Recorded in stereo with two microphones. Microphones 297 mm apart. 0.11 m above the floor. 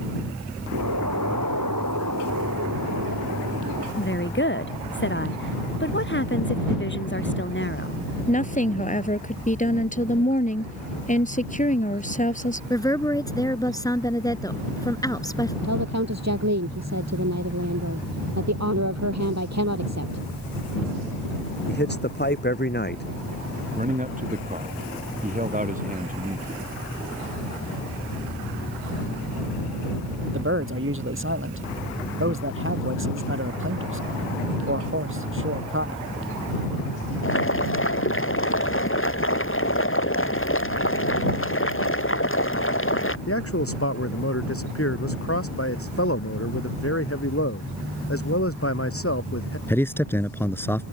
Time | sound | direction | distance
0.7 | an explosion | 80° right | ?
4.0 | a woman speaking | 40° left (ahead or behind) | ?
8.3 | a woman speaking | 25° left (ahead or behind) | ?
12.7 | a woman speaking | 10° left (ahead or behind) | ?
15.6 | a woman speaking | 60° right (ahead or behind) | ?
21.7 | a man speaking | 35° left (ahead or behind) | ?
23.8 | a man speaking | 25° right (ahead or behind) | ?
30.3 | a man speaking | 45° right (ahead or behind) | ?
37.2 | boiling | 45° left (ahead or behind) | ?
43.3 | a man speaking | 50° left (ahead or behind) | ?
49.7 | a man speaking | 10° left (ahead or behind) | ?